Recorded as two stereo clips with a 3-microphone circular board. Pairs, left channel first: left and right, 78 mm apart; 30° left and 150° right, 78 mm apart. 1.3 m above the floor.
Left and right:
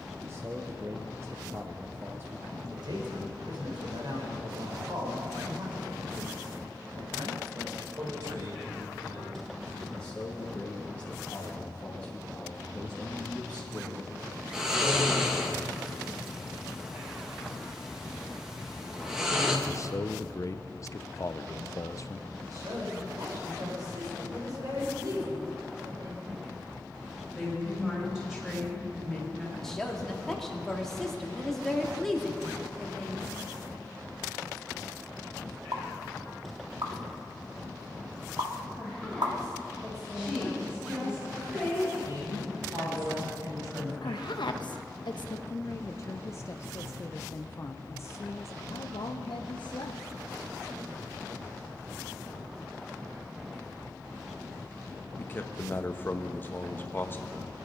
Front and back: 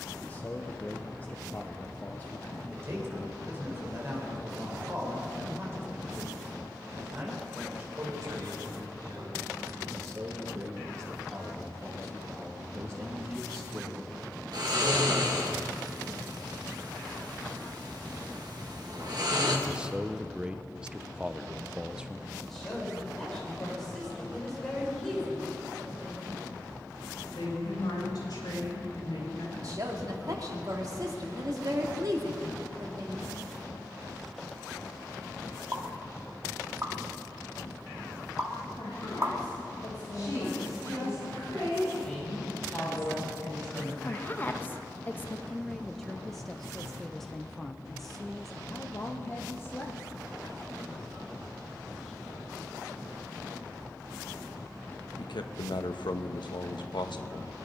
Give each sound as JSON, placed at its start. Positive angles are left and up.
{"t": 0.2, "sound": "a man speaking", "azimuth_deg": -40, "distance_m": 0.9}
{"t": 2.6, "sound": "a man speaking", "azimuth_deg": -90, "distance_m": 4.5}
{"t": 8.0, "sound": "a man speaking", "azimuth_deg": -115, "distance_m": 5.5}
{"t": 9.9, "sound": "a man speaking", "azimuth_deg": 160, "distance_m": 2.5}
{"t": 14.5, "sound": "snoring", "azimuth_deg": -170, "distance_m": 2.0}
{"t": 19.7, "sound": "a man speaking", "azimuth_deg": 135, "distance_m": 0.7}
{"t": 22.4, "sound": "a woman speaking", "azimuth_deg": -55, "distance_m": 6.0}
{"t": 27.4, "sound": "a woman speaking", "azimuth_deg": -5, "distance_m": 6.5}
{"t": 29.6, "sound": "a woman speaking", "azimuth_deg": 175, "distance_m": 2.5}
{"t": 35.7, "sound": "a pop", "azimuth_deg": -95, "distance_m": 1.7}
{"t": 38.7, "sound": "a woman speaking", "azimuth_deg": 0, "distance_m": 5.5}
{"t": 40.1, "sound": "a woman speaking", "azimuth_deg": -15, "distance_m": 7.0}
{"t": 42.0, "sound": "a woman speaking", "azimuth_deg": -50, "distance_m": 6.5}
{"t": 44.0, "sound": "a woman speaking", "azimuth_deg": 95, "distance_m": 1.1}
{"t": 45.5, "sound": "a woman speaking", "azimuth_deg": 115, "distance_m": 0.6}
{"t": 48.7, "sound": "a woman speaking", "azimuth_deg": 90, "distance_m": 0.8}
{"t": 55.2, "sound": "a man speaking", "azimuth_deg": 30, "distance_m": 1.0}